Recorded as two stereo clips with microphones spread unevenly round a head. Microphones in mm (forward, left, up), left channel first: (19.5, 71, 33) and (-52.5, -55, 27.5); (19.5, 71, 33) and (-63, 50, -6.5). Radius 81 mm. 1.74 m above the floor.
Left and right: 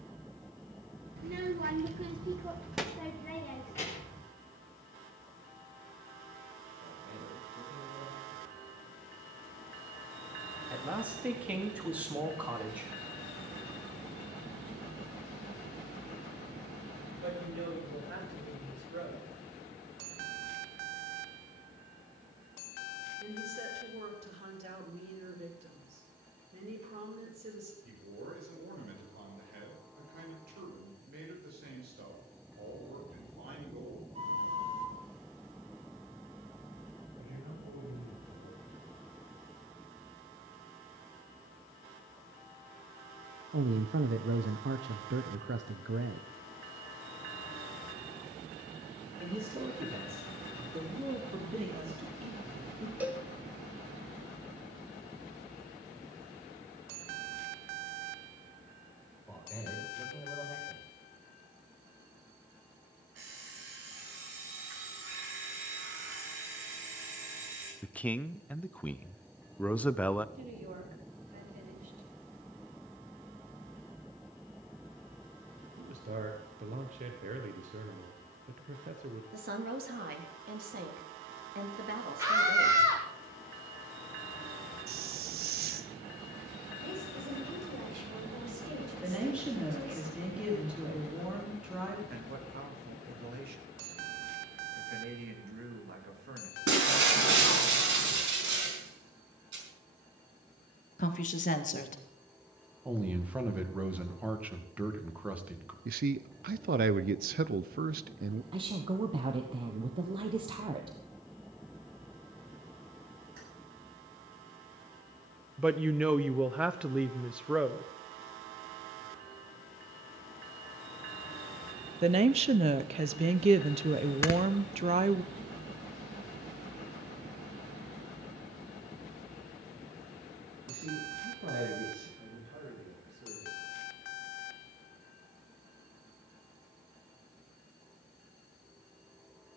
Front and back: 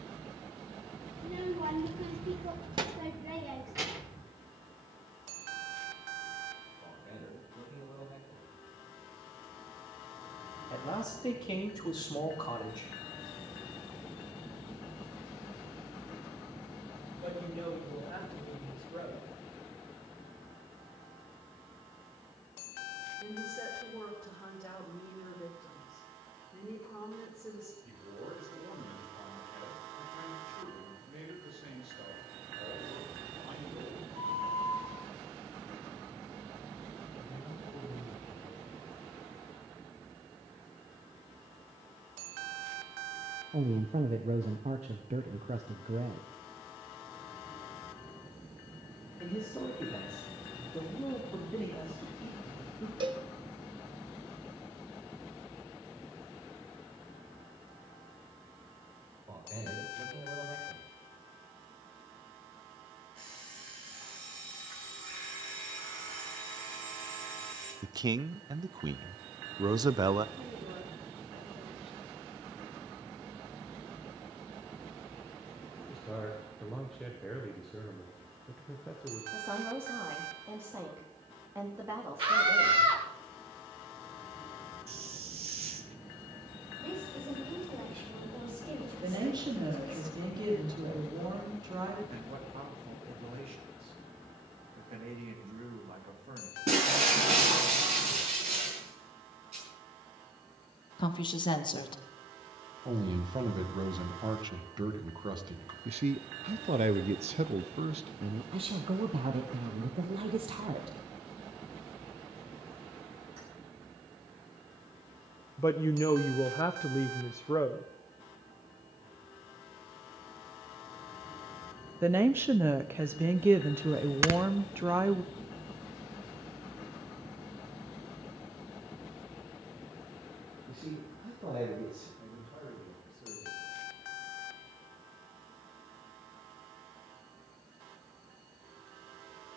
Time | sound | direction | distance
1.2 | a child speaking | 95° right | 1.3 m
6.8 | a man speaking | 95° right | 8.5 m
10.7 | a man speaking | 35° right | 2.5 m
17.2 | a woman speaking | 115° right | 8 m
23.2 | a woman speaking | 70° right | 4.5 m
27.8 | a man speaking | 140° right | 5.5 m
34.1 | a flute | 170° right | 5.5 m
37.2 | a man speaking | 110° right | 8.5 m
43.5 | a man speaking | 115° right | 0.9 m
49.2 | a man speaking | 65° right | 3 m
53.0 | a cowbell | 160° left | 1.9 m
59.3 | a man speaking | 150° left | 4.5 m
63.1 | an alarm clock | 110° right | 6.5 m
67.8 | a man speaking | 140° left | 0.5 m
70.3 | a woman speaking | 155° right | 4.5 m
75.8 | a man speaking | 75° right | 1.4 m
79.3 | a woman speaking | 85° right | 2.5 m
82.2 | a scream | 170° left | 5 m
84.9 | a hiss | 115° right | 0.8 m
86.8 | a woman speaking | 110° right | 8.5 m
89.0 | a woman speaking | 155° left | 5 m
92.1 | a man speaking | 135° right | 3.5 m
96.7 | breaking glass | 115° right | 5 m
101.0 | a woman speaking | 20° left | 1.7 m
102.8 | a man speaking | 160° left | 2 m
105.8 | a man speaking | 125° right | 0.5 m
108.5 | a woman speaking | 175° right | 1.3 m
113.4 | keys jangling | 140° right | 8 m
115.6 | a woman speaking | 35° right | 0.7 m
122.0 | a woman speaking | 75° right | 0.6 m
124.2 | snoring | 115° left | 0.9 m
130.7 | a man speaking | 115° right | 3 m
132.2 | a man speaking | 120° right | 8 m